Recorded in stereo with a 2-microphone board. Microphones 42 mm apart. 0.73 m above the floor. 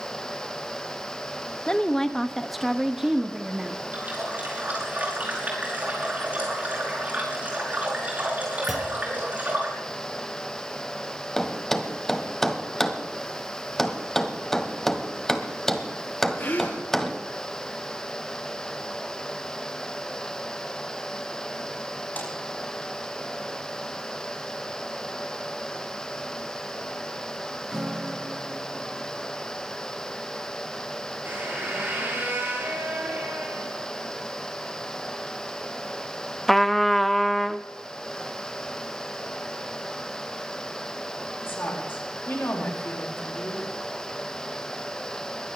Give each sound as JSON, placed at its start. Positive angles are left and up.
{"t": 1.7, "sound": "a woman speaking", "side_deg": 20, "distance_m": 0.9}
{"t": 3.9, "sound": "a running tap", "side_deg": -35, "distance_m": 6.0}
{"t": 8.7, "sound": "a clunk", "side_deg": -5, "distance_m": 3.0}
{"t": 11.4, "sound": "a thud", "side_deg": 10, "distance_m": 1.6}
{"t": 16.4, "sound": "a gasp", "side_deg": 45, "distance_m": 3.5}
{"t": 22.1, "sound": "a splash", "side_deg": 45, "distance_m": 5.5}
{"t": 27.7, "sound": "a guitar", "side_deg": -20, "distance_m": 1.0}
{"t": 31.2, "sound": "a squeak", "side_deg": -45, "distance_m": 7.0}
{"t": 36.5, "sound": "a trumpet", "side_deg": 5, "distance_m": 0.6}
{"t": 41.4, "sound": "a woman speaking", "side_deg": 55, "distance_m": 4.5}